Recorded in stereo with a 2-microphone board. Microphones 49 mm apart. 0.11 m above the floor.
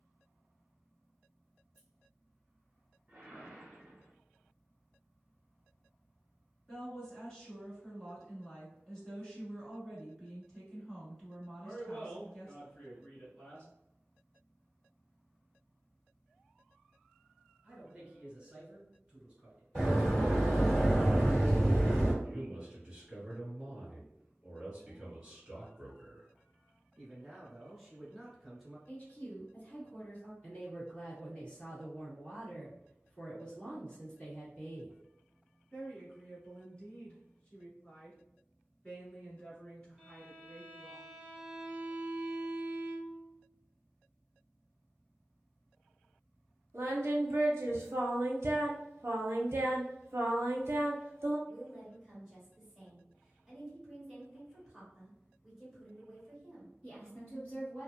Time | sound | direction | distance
1.6 | scissors | 25° right (ahead or behind) | 1.0 m
3.1 | a whoosh | 20° right (ahead or behind) | 1.0 m
6.7 | a woman speaking | 15° left (ahead or behind) | 1.1 m
11.6 | a man speaking | 30° left (ahead or behind) | 1.8 m
17.6 | a man speaking | 25° right (ahead or behind) | 1.2 m
19.8 | a door slam | 10° left (ahead or behind) | 1.4 m
22.2 | a man speaking | 10° right (ahead or behind) | 1.6 m
27.0 | a man speaking | centre (ahead or behind) | 1.2 m
28.9 | a woman speaking | 30° left (ahead or behind) | 1.8 m
30.4 | a woman speaking | 20° left (ahead or behind) | 1.5 m
35.7 | a woman speaking | 20° left (ahead or behind) | 1.2 m
40.0 | a violin | 15° right (ahead or behind) | 0.6 m
46.7 | singing | 65° right (ahead or behind) | 0.7 m
51.5 | a woman speaking | 5° right (ahead or behind) | 1.8 m
56.8 | a woman speaking | 30° left (ahead or behind) | 1.7 m